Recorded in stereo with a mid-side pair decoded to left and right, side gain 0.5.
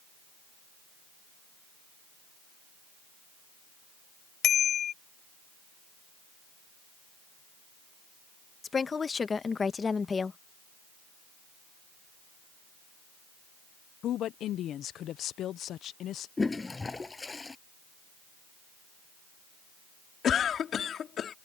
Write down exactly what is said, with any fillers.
Sprinkle with sugar and grated lemon peel. Who but Indians could have spilled such innocent...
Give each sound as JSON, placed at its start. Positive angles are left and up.
{"t": 4.4, "sound": "a bicycle bell", "azimuth_deg": 55}
{"t": 8.6, "sound": "a woman speaking", "azimuth_deg": 30}
{"t": 14.0, "sound": "a woman speaking", "azimuth_deg": 60}
{"t": 16.4, "sound": "a toilet flushing", "azimuth_deg": 20}
{"t": 20.2, "sound": "a cough", "azimuth_deg": 50}